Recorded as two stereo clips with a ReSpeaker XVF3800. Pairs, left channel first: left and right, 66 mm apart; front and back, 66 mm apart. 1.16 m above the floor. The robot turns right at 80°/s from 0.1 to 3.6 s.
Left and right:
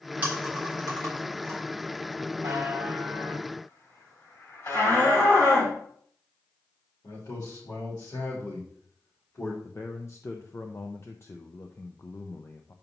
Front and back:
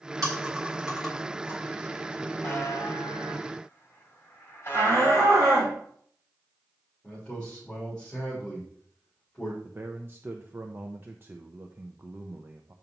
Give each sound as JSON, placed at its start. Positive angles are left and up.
{"t": 0.2, "sound": "chewing", "azimuth_deg": -155, "distance_m": 3.5}
{"t": 2.4, "sound": "a buzzer", "azimuth_deg": -45, "distance_m": 2.5}
{"t": 4.7, "sound": "a shout", "azimuth_deg": 150, "distance_m": 2.5}
{"t": 7.0, "sound": "a man speaking", "azimuth_deg": 80, "distance_m": 3.0}
{"t": 9.6, "sound": "a man speaking", "azimuth_deg": 130, "distance_m": 0.6}